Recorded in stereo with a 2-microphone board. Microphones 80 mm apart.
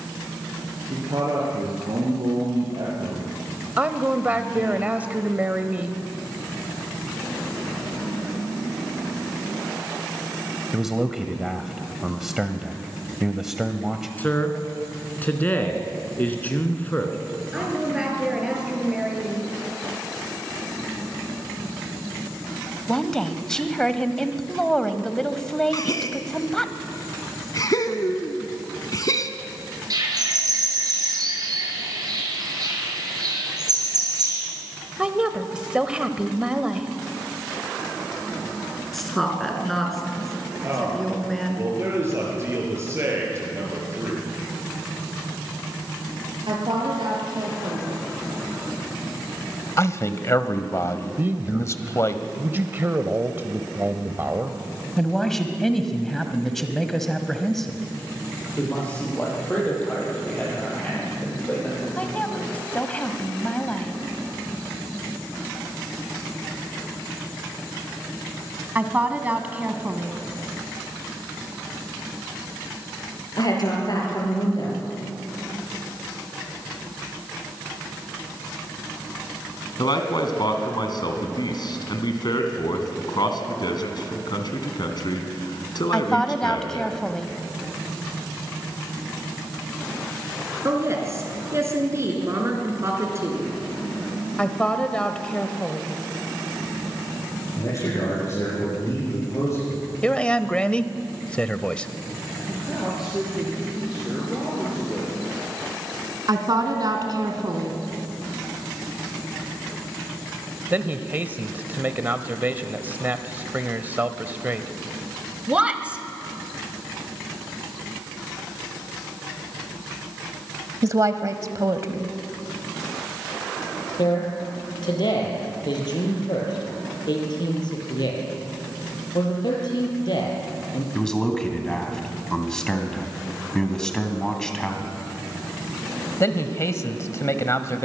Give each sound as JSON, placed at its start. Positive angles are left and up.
{"t": 0.9, "sound": "a man speaking", "side_deg": -65, "distance_m": 5.0}
{"t": 3.8, "sound": "a woman speaking", "side_deg": -20, "distance_m": 1.1}
{"t": 10.7, "sound": "a man speaking", "side_deg": -5, "distance_m": 1.2}
{"t": 14.2, "sound": "a man speaking", "side_deg": 20, "distance_m": 3.0}
{"t": 17.5, "sound": "a woman speaking", "side_deg": -10, "distance_m": 6.0}
{"t": 22.9, "sound": "a woman speaking", "side_deg": 10, "distance_m": 1.3}
{"t": 25.7, "sound": "a gasp", "side_deg": 50, "distance_m": 1.4}
{"t": 29.9, "sound": "a bird", "side_deg": -55, "distance_m": 5.5}
{"t": 35.0, "sound": "a woman speaking", "side_deg": -15, "distance_m": 1.1}
{"t": 38.9, "sound": "a woman speaking", "side_deg": 5, "distance_m": 4.5}
{"t": 40.6, "sound": "a man speaking", "side_deg": -30, "distance_m": 6.5}
{"t": 46.5, "sound": "a woman speaking", "side_deg": -80, "distance_m": 6.0}
{"t": 49.8, "sound": "a man speaking", "side_deg": 40, "distance_m": 1.2}
{"t": 51.2, "sound": "a man speaking", "side_deg": -30, "distance_m": 1.0}
{"t": 55.0, "sound": "a man speaking", "side_deg": 5, "distance_m": 1.3}
{"t": 58.6, "sound": "a man speaking", "side_deg": 20, "distance_m": 9.0}
{"t": 62.0, "sound": "a woman speaking", "side_deg": 20, "distance_m": 2.0}
{"t": 68.8, "sound": "a woman speaking", "side_deg": -20, "distance_m": 1.7}
{"t": 73.4, "sound": "a woman speaking", "side_deg": 55, "distance_m": 7.0}
{"t": 79.8, "sound": "a man speaking", "side_deg": 65, "distance_m": 3.0}
{"t": 85.9, "sound": "a woman speaking", "side_deg": 5, "distance_m": 1.3}
{"t": 90.7, "sound": "a woman speaking", "side_deg": -35, "distance_m": 4.5}
{"t": 94.4, "sound": "a woman speaking", "side_deg": 15, "distance_m": 1.3}
{"t": 97.6, "sound": "a man speaking", "side_deg": 45, "distance_m": 8.5}
{"t": 100.0, "sound": "a man speaking", "side_deg": 15, "distance_m": 0.9}
{"t": 102.5, "sound": "a man speaking", "side_deg": -5, "distance_m": 5.0}
{"t": 106.3, "sound": "a woman speaking", "side_deg": -55, "distance_m": 3.0}
{"t": 110.7, "sound": "a man speaking", "side_deg": -25, "distance_m": 1.1}
{"t": 115.5, "sound": "a woman speaking", "side_deg": -15, "distance_m": 1.6}
{"t": 120.8, "sound": "a woman speaking", "side_deg": -45, "distance_m": 1.2}
{"t": 124.0, "sound": "a man speaking", "side_deg": 65, "distance_m": 5.5}
{"t": 130.9, "sound": "a man speaking", "side_deg": 10, "distance_m": 2.5}
{"t": 136.2, "sound": "a man speaking", "side_deg": 35, "distance_m": 1.3}